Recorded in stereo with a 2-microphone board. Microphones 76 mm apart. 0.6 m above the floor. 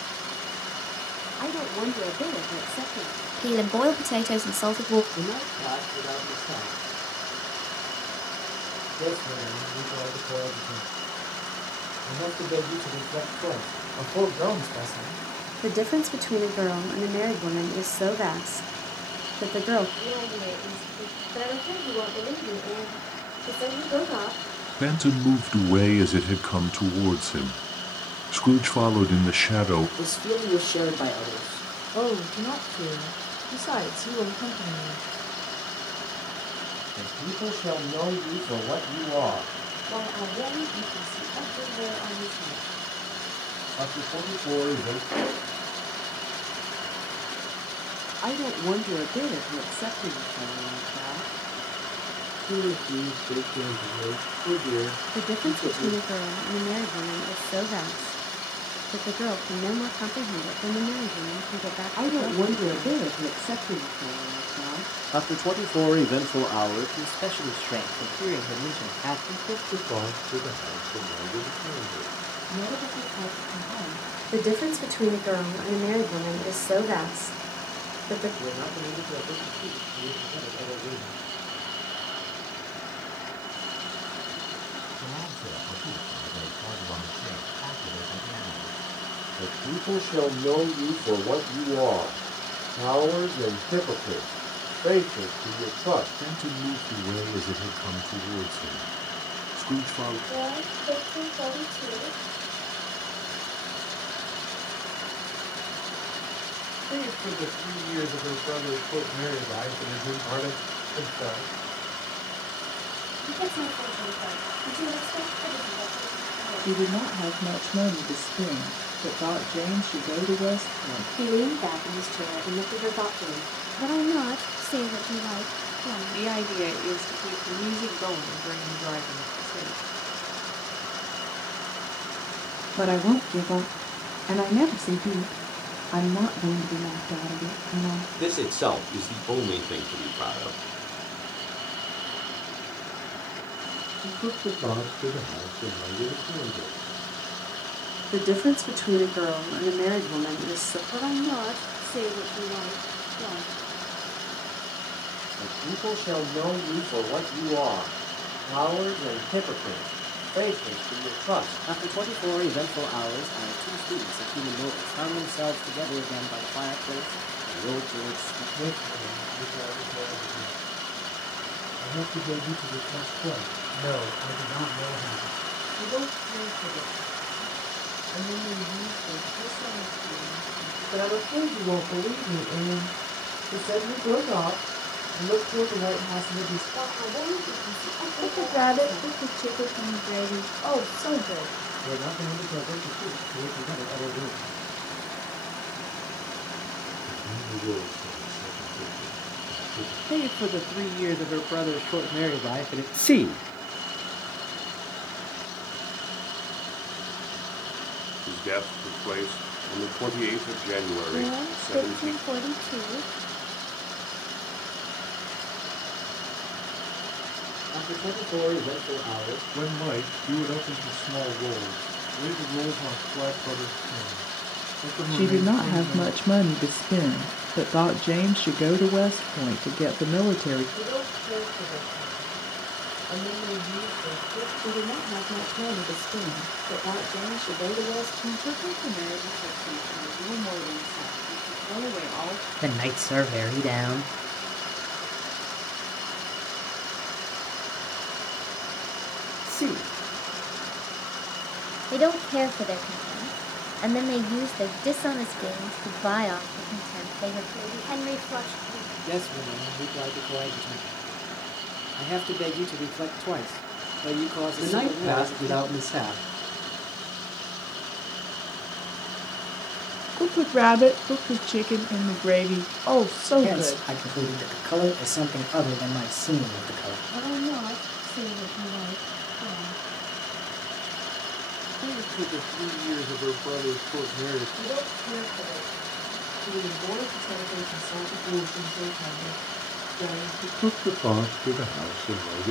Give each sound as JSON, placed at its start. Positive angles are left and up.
{"t": 1.4, "sound": "a woman speaking", "side_deg": 30, "distance_m": 1.0}
{"t": 3.4, "sound": "a woman speaking", "side_deg": 0, "distance_m": 0.8}
{"t": 5.1, "sound": "a man speaking", "side_deg": 55, "distance_m": 1.2}
{"t": 9.0, "sound": "a man speaking", "side_deg": -65, "distance_m": 2.0}
{"t": 14.0, "sound": "a man speaking", "side_deg": -50, "distance_m": 2.5}
{"t": 15.6, "sound": "a woman speaking", "side_deg": -40, "distance_m": 0.8}
{"t": 20.0, "sound": "a woman speaking", "side_deg": -70, "distance_m": 2.5}
{"t": 21.3, "sound": "a woman speaking", "side_deg": 10, "distance_m": 2.5}
{"t": 24.8, "sound": "a man speaking", "side_deg": -5, "distance_m": 0.6}
{"t": 30.0, "sound": "a man speaking", "side_deg": 60, "distance_m": 1.5}
{"t": 31.9, "sound": "a woman speaking", "side_deg": 55, "distance_m": 1.3}
{"t": 37.0, "sound": "a man speaking", "side_deg": -50, "distance_m": 3.5}
{"t": 39.9, "sound": "a woman speaking", "side_deg": -40, "distance_m": 4.0}
{"t": 43.8, "sound": "a man speaking", "side_deg": -55, "distance_m": 3.0}
{"t": 45.1, "sound": "a pop", "side_deg": 10, "distance_m": 1.3}
{"t": 48.2, "sound": "a woman speaking", "side_deg": -25, "distance_m": 0.8}
{"t": 52.5, "sound": "a man speaking", "side_deg": 55, "distance_m": 1.6}
{"t": 55.1, "sound": "a woman speaking", "side_deg": 20, "distance_m": 0.5}
{"t": 62.0, "sound": "a woman speaking", "side_deg": -40, "distance_m": 0.8}
{"t": 65.1, "sound": "a man speaking", "side_deg": 40, "distance_m": 0.9}
{"t": 67.0, "sound": "a man speaking", "side_deg": 20, "distance_m": 1.3}
{"t": 69.3, "sound": "a man speaking", "side_deg": -15, "distance_m": 1.5}
{"t": 72.5, "sound": "a woman speaking", "side_deg": -50, "distance_m": 1.4}
{"t": 74.3, "sound": "a woman speaking", "side_deg": -35, "distance_m": 1.9}
{"t": 78.4, "sound": "a man speaking", "side_deg": -60, "distance_m": 2.5}
{"t": 85.0, "sound": "a man speaking", "side_deg": 35, "distance_m": 3.5}
{"t": 89.4, "sound": "a man speaking", "side_deg": -65, "distance_m": 3.0}
{"t": 96.2, "sound": "a man speaking", "side_deg": -55, "distance_m": 0.9}
{"t": 100.3, "sound": "a woman speaking", "side_deg": -65, "distance_m": 3.5}
{"t": 106.9, "sound": "a man speaking", "side_deg": 20, "distance_m": 3.0}
{"t": 113.3, "sound": "a woman speaking", "side_deg": -55, "distance_m": 3.0}
{"t": 116.6, "sound": "a woman speaking", "side_deg": -35, "distance_m": 1.4}
{"t": 121.2, "sound": "a woman speaking", "side_deg": -50, "distance_m": 1.6}
{"t": 123.8, "sound": "a woman speaking", "side_deg": 5, "distance_m": 0.8}
{"t": 126.1, "sound": "a woman speaking", "side_deg": 10, "distance_m": 1.2}
{"t": 132.8, "sound": "a woman speaking", "side_deg": 0, "distance_m": 0.9}
{"t": 138.2, "sound": "a man speaking", "side_deg": -15, "distance_m": 1.7}
{"t": 144.0, "sound": "a man speaking", "side_deg": -10, "distance_m": 1.9}
{"t": 148.1, "sound": "a woman speaking", "side_deg": -35, "distance_m": 1.4}
{"t": 150.9, "sound": "a woman speaking", "side_deg": -25, "distance_m": 1.3}
{"t": 155.4, "sound": "a man speaking", "side_deg": -70, "distance_m": 3.0}
{"t": 161.7, "sound": "a man speaking", "side_deg": 30, "distance_m": 1.2}
{"t": 168.6, "sound": "a man speaking", "side_deg": 45, "distance_m": 2.5}
{"t": 173.7, "sound": "a man speaking", "side_deg": 65, "distance_m": 1.6}
{"t": 175.8, "sound": "a woman speaking", "side_deg": -45, "distance_m": 4.0}
{"t": 180.9, "sound": "a woman speaking", "side_deg": -70, "distance_m": 2.5}
{"t": 186.7, "sound": "a woman speaking", "side_deg": -60, "distance_m": 2.5}
{"t": 188.2, "sound": "a woman speaking", "side_deg": 50, "distance_m": 1.6}
{"t": 191.8, "sound": "a man speaking", "side_deg": -5, "distance_m": 2.5}
{"t": 197.1, "sound": "a man speaking", "side_deg": -55, "distance_m": 3.5}
{"t": 200.1, "sound": "a man speaking", "side_deg": 25, "distance_m": 0.7}
{"t": 202.9, "sound": "a man speaking", "side_deg": 15, "distance_m": 0.6}
{"t": 208.3, "sound": "a man speaking", "side_deg": 25, "distance_m": 1.2}
{"t": 211.1, "sound": "a woman speaking", "side_deg": -20, "distance_m": 0.7}
{"t": 217.7, "sound": "a man speaking", "side_deg": -60, "distance_m": 1.4}
{"t": 219.5, "sound": "a man speaking", "side_deg": 15, "distance_m": 1.4}
{"t": 225.1, "sound": "a woman speaking", "side_deg": 20, "distance_m": 0.6}
{"t": 230.8, "sound": "a woman speaking", "side_deg": -60, "distance_m": 3.0}
{"t": 234.6, "sound": "a woman speaking", "side_deg": 55, "distance_m": 1.8}
{"t": 238.2, "sound": "a woman speaking", "side_deg": 10, "distance_m": 1.1}
{"t": 242.6, "sound": "a man speaking", "side_deg": -10, "distance_m": 0.6}
{"t": 249.5, "sound": "a man speaking", "side_deg": 35, "distance_m": 1.3}
{"t": 251.9, "sound": "a woman speaking", "side_deg": 10, "distance_m": 0.8}
{"t": 257.5, "sound": "a woman speaking", "side_deg": -20, "distance_m": 1.4}
{"t": 259.1, "sound": "a man speaking", "side_deg": 5, "distance_m": 0.9}
{"t": 264.6, "sound": "a man speaking", "side_deg": -35, "distance_m": 1.6}
{"t": 270.2, "sound": "a woman speaking", "side_deg": 0, "distance_m": 0.6}
{"t": 273.4, "sound": "a man speaking", "side_deg": -5, "distance_m": 1.4}
{"t": 277.1, "sound": "a woman speaking", "side_deg": -50, "distance_m": 4.0}
{"t": 281.8, "sound": "a man speaking", "side_deg": -40, "distance_m": 1.0}
{"t": 284.6, "sound": "a woman speaking", "side_deg": -30, "distance_m": 4.0}
{"t": 286.4, "sound": "a woman speaking", "side_deg": 45, "distance_m": 1.8}
{"t": 290.4, "sound": "a man speaking", "side_deg": 10, "distance_m": 0.9}